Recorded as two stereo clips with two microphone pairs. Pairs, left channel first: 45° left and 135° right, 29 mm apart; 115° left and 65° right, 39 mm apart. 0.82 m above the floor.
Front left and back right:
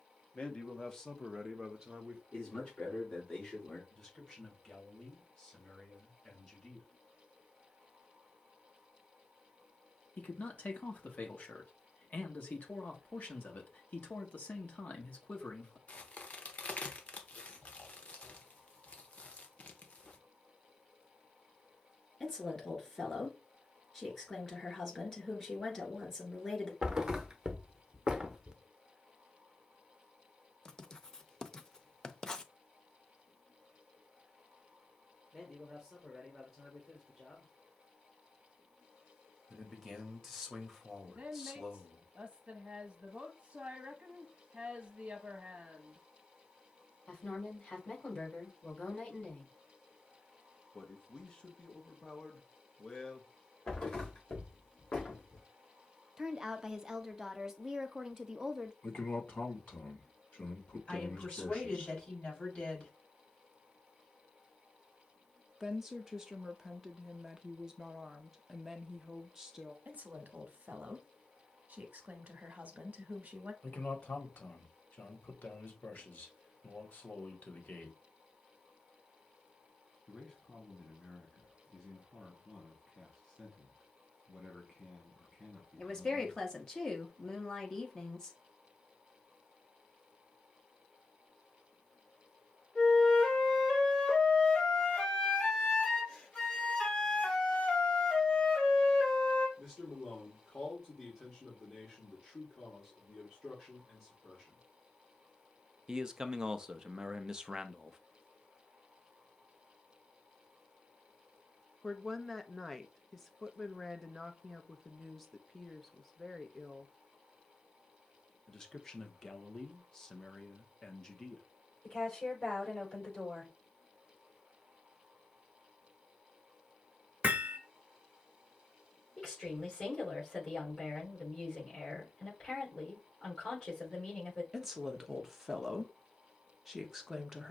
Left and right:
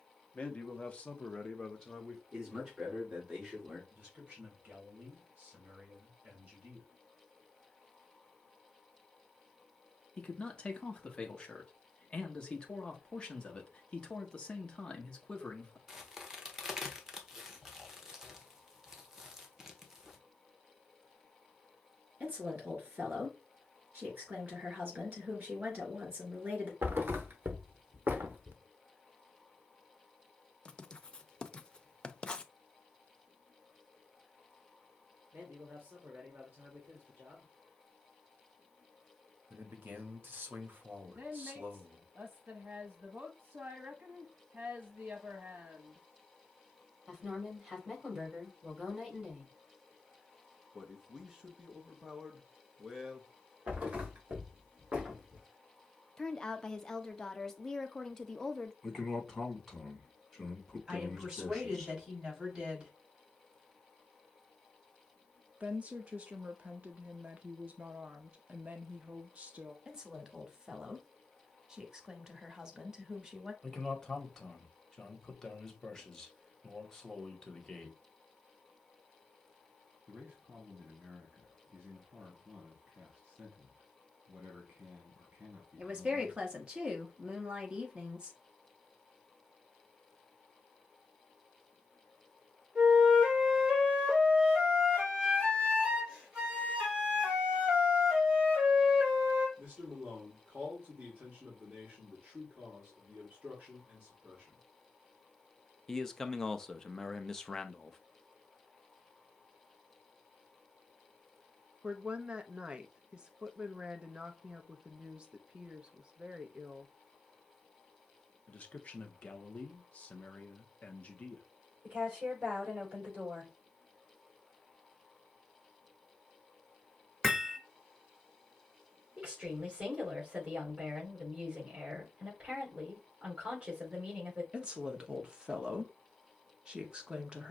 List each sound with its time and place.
0.3 s a man speaking: 70° left, 1.2 m; by 2.2 s 165° right, 1.1 m
2.3 s a man speaking: 5° left, 2 m
3.9 s a man speaking: 20° right, 2.5 m
10.2 s a man speaking: 50° left, 1.1 m
15.9 s a crack: 15° left, 0.9 m
22.2 s a woman speaking: 30° right, 3 m
26.8 s a thud: 70° right, 0.8 m
30.6 s writing: 95° left, 0.5 m
35.3 s a man speaking: 30° right, 1.5 m
39.5 s a man speaking: 40° right, 1.3 m
41.0 s a woman speaking: 90° right, 0.9 m
47.1 s a woman speaking: 10° left, 2.5 m
50.7 s a man speaking: 5° left, 1.2 m
53.7 s a thud: 10° right, 1.7 m
56.2 s a woman speaking: 175° left, 0.7 m
58.8 s a man speaking: 20° left, 2.5 m
60.9 s a woman speaking: straight ahead, 4 m
65.6 s a woman speaking: 70° right, 0.7 m
69.8 s a woman speaking: 140° right, 1.1 m
73.6 s a man speaking: 40° left, 1.5 m
80.1 s a man speaking: 45° right, 1.7 m
85.8 s a woman speaking: 15° right, 1.4 m
92.8 s a flute: 5° right, 2.5 m
99.6 s a man speaking: 15° right, 1.8 m
105.9 s a man speaking: straight behind, 0.5 m
111.8 s a woman speaking: 35° right, 0.5 m
118.5 s a man speaking: 105° left, 0.8 m
121.8 s a woman speaking: 5° right, 3.5 m
127.2 s hammering: 140° right, 0.9 m
129.2 s a woman speaking: 5° right, 3.5 m
134.5 s a woman speaking: 60° right, 0.9 m